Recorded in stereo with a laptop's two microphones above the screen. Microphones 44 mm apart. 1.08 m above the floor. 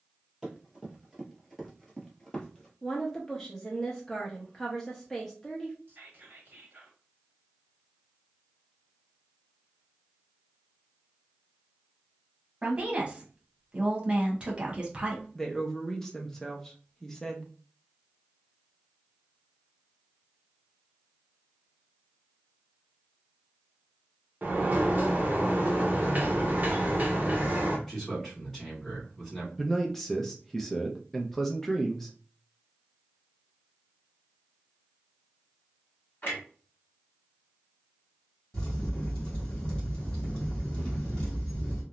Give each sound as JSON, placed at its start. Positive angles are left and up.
{"t": 0.4, "sound": "running footsteps", "side_deg": -10, "distance_m": 1.1}
{"t": 2.8, "sound": "a woman speaking", "side_deg": 10, "distance_m": 0.7}
{"t": 5.9, "sound": "whispering", "side_deg": -50, "distance_m": 1.0}
{"t": 12.6, "sound": "a woman speaking", "side_deg": -25, "distance_m": 0.8}
{"t": 15.3, "sound": "a woman speaking", "side_deg": 10, "distance_m": 0.7}
{"t": 24.4, "sound": "a sliding door", "side_deg": -40, "distance_m": 0.6}
{"t": 27.9, "sound": "a man speaking", "side_deg": 10, "distance_m": 1.4}
{"t": 29.6, "sound": "a man speaking", "side_deg": 10, "distance_m": 0.5}
{"t": 36.2, "sound": "a clunk", "side_deg": 45, "distance_m": 1.7}
{"t": 38.5, "sound": "a crack", "side_deg": 25, "distance_m": 1.5}